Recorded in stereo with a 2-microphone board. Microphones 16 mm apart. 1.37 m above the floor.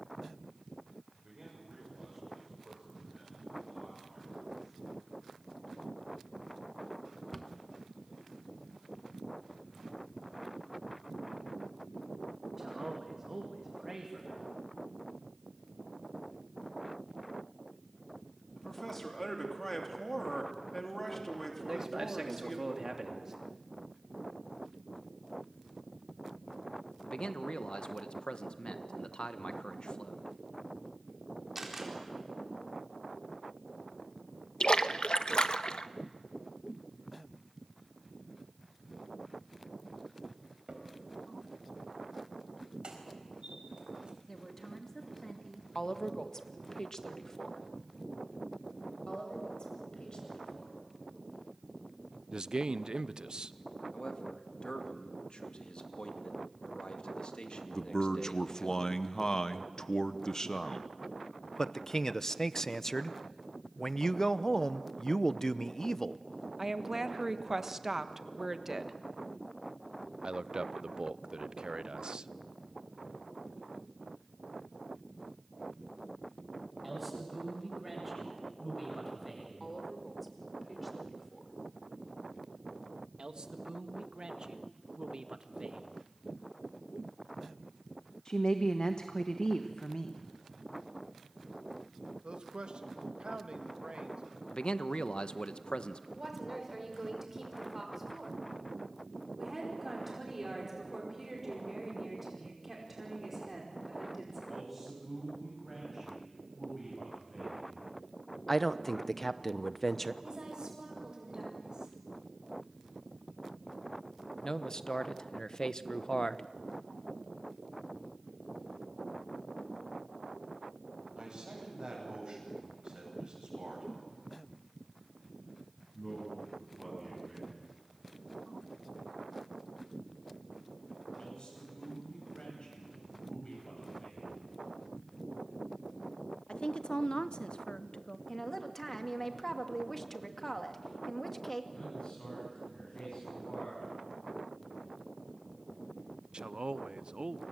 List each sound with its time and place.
1.2 s a man speaking: 30° right (ahead or behind), 7 m
7.3 s a cupboard door: 15° left (ahead or behind), 1.1 m
12.6 s a man speaking: 20° right (ahead or behind), 2.5 m
18.6 s a man speaking: 20° left (ahead or behind), 3 m
21.6 s a man speaking: 30° right (ahead or behind), 3 m
27.1 s a man speaking: 75° left (ahead or behind), 1.3 m
31.6 s a camera shutter: 15° right (ahead or behind), 4 m
34.6 s a splash: 65° left (ahead or behind), 0.8 m
40.7 s a crack: 70° right (ahead or behind), 4 m
44.3 s a woman speaking: 25° left (ahead or behind), 2.5 m
45.8 s a woman speaking: 35° left (ahead or behind), 1.6 m
49.1 s a woman speaking: 60° left (ahead or behind), 7 m
52.3 s a man speaking: 50° right (ahead or behind), 0.6 m
53.9 s a man speaking: 85° left, 2.5 m
57.7 s a man speaking: 35° left (ahead or behind), 1.0 m
61.6 s a man speaking: 30° left (ahead or behind), 0.7 m
66.6 s a woman speaking: 25° right (ahead or behind), 1.3 m
70.2 s a man speaking: 55° right (ahead or behind), 0.5 m
76.8 s a man speaking: 5° right (ahead or behind), 8.5 m
79.6 s a woman speaking: centre (ahead or behind), 4.5 m
83.2 s a man speaking: 60° right (ahead or behind), 1.9 m
88.2 s a woman speaking: 55° left (ahead or behind), 1.0 m
92.2 s a man speaking: 80° right, 2 m
94.5 s a man speaking: 75° left (ahead or behind), 0.9 m
96.1 s a woman speaking: 20° right (ahead or behind), 5 m
99.4 s a woman speaking: 10° right (ahead or behind), 5 m
104.5 s a man speaking: centre (ahead or behind), 7 m
108.5 s a woman speaking: 20° left (ahead or behind), 1.0 m
110.2 s a woman speaking: 50° right (ahead or behind), 8 m
114.4 s a man speaking: 45° left (ahead or behind), 1.0 m
121.2 s a man speaking: 50° right (ahead or behind), 10 m
125.9 s a man speaking: 5° left (ahead or behind), 9 m
131.2 s a man speaking: 65° left (ahead or behind), 9.5 m
136.5 s a woman speaking: 70° left (ahead or behind), 0.9 m
138.3 s a woman speaking: 15° left (ahead or behind), 2 m
141.7 s a man speaking: 80° left, 9.5 m
146.3 s a man speaking: 65° right (ahead or behind), 0.7 m